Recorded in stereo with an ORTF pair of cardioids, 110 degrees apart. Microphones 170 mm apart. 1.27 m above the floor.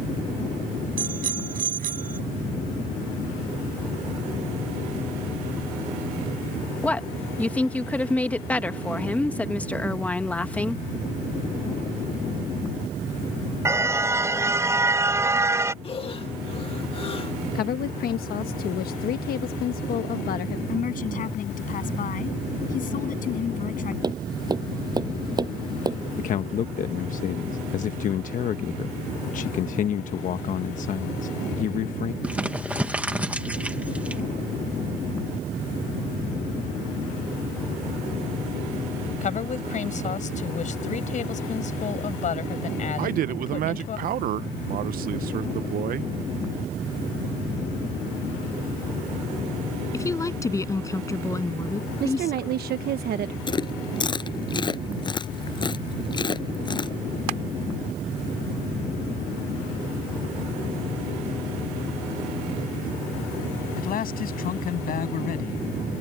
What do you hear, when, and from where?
1.0 s a bicycle bell: 50° right
6.8 s a woman speaking: 10° left
13.7 s a car horn: 15° right
15.8 s breathing: 35° left
17.6 s a woman speaking: 60° left
20.7 s a woman speaking: 50° left
24.0 s tapping: 25° right
26.2 s a man speaking: 50° left
32.2 s crumpling: 5° right
39.2 s a woman speaking: 45° left
43.0 s a man speaking: 55° right
49.9 s a woman speaking: 20° left
52.0 s a woman speaking: 65° right
53.5 s chewing: 30° left
57.3 s crushing: 70° right
63.8 s a man speaking: 55° left